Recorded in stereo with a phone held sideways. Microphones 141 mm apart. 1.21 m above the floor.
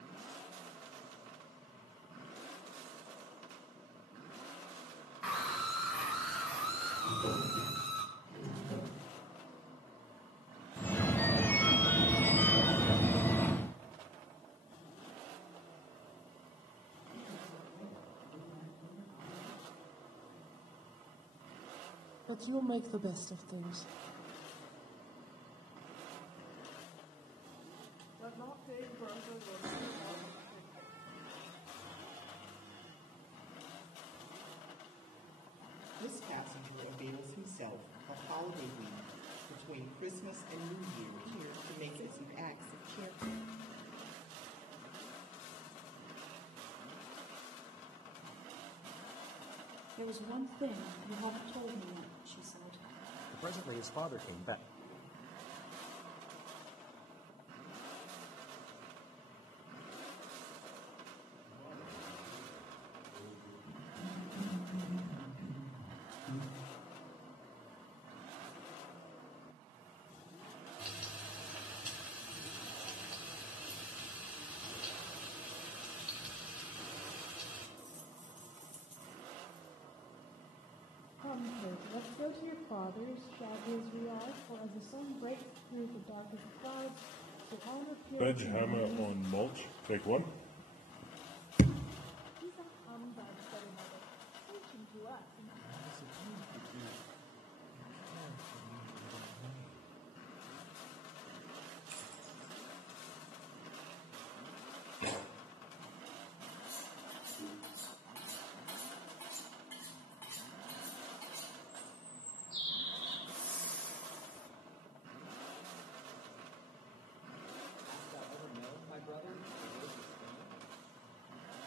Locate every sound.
5.2 s a scream: 5° right (ahead or behind), 4.5 m; by 8.0 s 5° left (ahead or behind), 7.5 m
7.0 s a drawer: 25° left (ahead or behind), 7.5 m
10.8 s a phone ringing: 15° left (ahead or behind), 0.6 m
17.1 s a man speaking: 15° left (ahead or behind), 9.5 m
22.3 s a woman speaking: 30° right (ahead or behind), 0.8 m
28.2 s a woman speaking: 15° left (ahead or behind), 2.5 m
29.6 s a cupboard door: 15° right (ahead or behind), 2.5 m
36.0 s a woman speaking: 55° right (ahead or behind), 2.5 m
41.2 s a woman speaking: 70° right (ahead or behind), 1.6 m
43.2 s dishes clattering: 10° left (ahead or behind), 5 m
50.0 s a woman speaking: 50° right (ahead or behind), 2.5 m
53.3 s a man speaking: 25° left (ahead or behind), 0.7 m
54.7 s a drawer: 25° left (ahead or behind), 8.5 m
61.4 s a man speaking: 15° left (ahead or behind), 7.5 m
63.6 s a cough: 35° left (ahead or behind), 6.5 m
66.3 s breathing: 60° left (ahead or behind), 3 m
70.8 s frying: 10° right (ahead or behind), 3.5 m
77.8 s a rattle: 55° right (ahead or behind), 3 m
81.2 s a woman speaking: 40° left (ahead or behind), 1.2 m
88.2 s hammering: 65° left (ahead or behind), 0.9 m
92.4 s a woman speaking: 30° left (ahead or behind), 0.9 m
95.6 s a man speaking: 75° right (ahead or behind), 1.5 m
101.9 s keys jangling: 50° left (ahead or behind), 7 m
106.5 s cutlery clinking: 15° left (ahead or behind), 6 m
111.7 s a bird: 30° left (ahead or behind), 9 m
113.3 s a whoosh: 10° left (ahead or behind), 0.9 m
117.9 s a man speaking: 40° left (ahead or behind), 2 m